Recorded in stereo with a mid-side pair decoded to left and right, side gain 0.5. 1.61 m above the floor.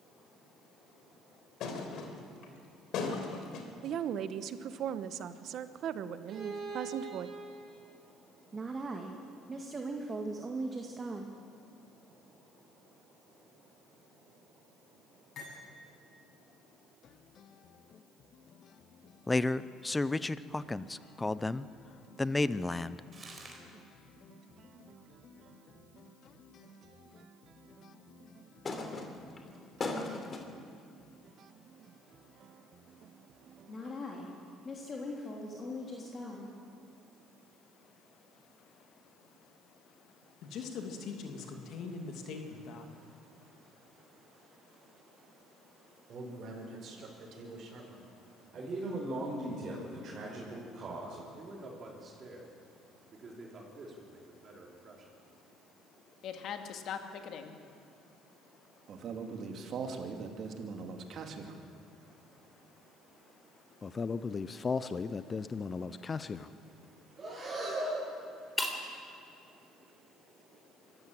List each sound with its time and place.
1.6 s a thud: 70° left, 3.5 m
3.8 s a woman speaking: 65° right, 1.1 m
6.3 s a violin: 50° right, 6.5 m
8.5 s a woman speaking: 30° right, 1.9 m
15.4 s cutlery clinking: 55° left, 8 m
19.3 s a man speaking: 15° left, 0.7 m
23.1 s crumpling: 35° right, 4.5 m
28.6 s a thud: 35° left, 3 m
33.7 s a woman speaking: 35° left, 3 m
40.4 s a woman speaking: 65° left, 2.5 m
46.1 s a man speaking: 55° right, 6 m
48.5 s a man speaking: 40° right, 5.5 m
51.4 s a man speaking: 40° right, 5 m
56.2 s a woman speaking: 60° left, 2 m
58.9 s a man speaking: 60° right, 2.5 m
63.8 s a man speaking: 30° left, 0.7 m
67.2 s breathing: 35° right, 10 m
68.6 s breaking glass: 5° left, 3.5 m